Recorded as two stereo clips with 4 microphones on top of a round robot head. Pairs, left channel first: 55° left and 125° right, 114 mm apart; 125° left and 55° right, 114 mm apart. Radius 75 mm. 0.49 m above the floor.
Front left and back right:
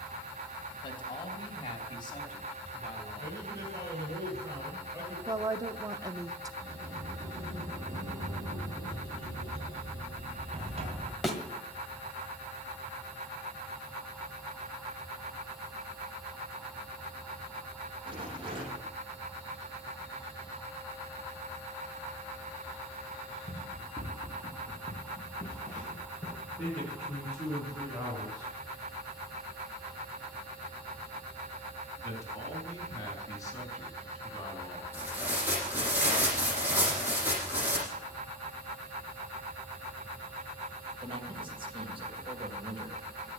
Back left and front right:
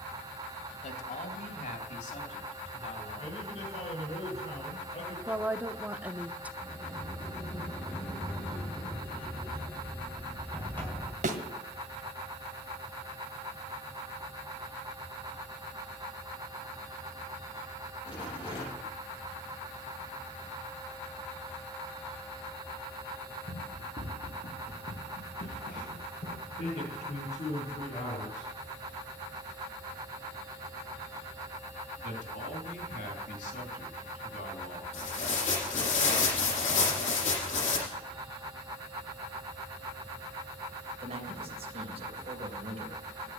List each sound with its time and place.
0.8 s a man speaking: 105° left, 2.5 m
3.2 s a man speaking: 170° left, 8.5 m
5.3 s a woman speaking: 120° right, 0.7 m
6.6 s a sliding door: 160° right, 3 m
11.2 s a thud: 35° right, 1.4 m
18.1 s a rattle: straight behind, 6.5 m
23.5 s running footsteps: 105° left, 4 m; by 27.0 s 145° left, 4 m
26.6 s a man speaking: 160° left, 5 m
32.0 s a man speaking: 115° left, 4.5 m
34.9 s tearing paper: 160° left, 7.5 m
41.0 s a man speaking: 85° right, 2.5 m